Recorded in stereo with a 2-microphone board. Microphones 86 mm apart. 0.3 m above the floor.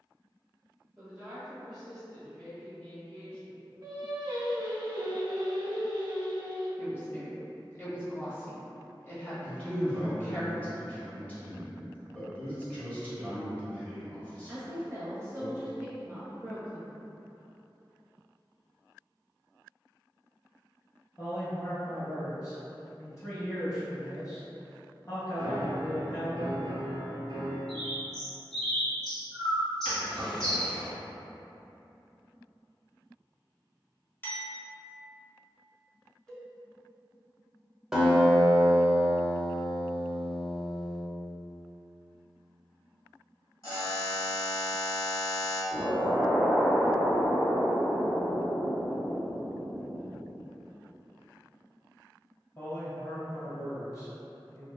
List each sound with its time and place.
1.0 s a woman speaking: 5° right (ahead or behind), 1.5 m; by 3.6 s 20° left (ahead or behind), 1.3 m
3.8 s singing: 50° right (ahead or behind), 0.9 m
6.8 s a woman speaking: 25° left (ahead or behind), 1.1 m
9.4 s a man speaking: 15° left (ahead or behind), 1.2 m
14.5 s a woman speaking: 30° right (ahead or behind), 1.2 m
21.2 s a man speaking: 40° left (ahead or behind), 1.4 m
25.4 s a piano: 60° right (ahead or behind), 0.7 m
27.7 s a bird: 5° left (ahead or behind), 0.9 m
29.9 s a drawer: 75° left (ahead or behind), 1.9 m
34.2 s a clink: 25° left (ahead or behind), 1.1 m
36.3 s a cowbell: 10° left (ahead or behind), 0.5 m
37.9 s a guitar: 5° right (ahead or behind), 0.7 m
43.6 s a buzzer: 45° left (ahead or behind), 1.7 m
45.7 s an explosion: centre (ahead or behind), 1.4 m
52.5 s a man speaking: 35° left (ahead or behind), 1.1 m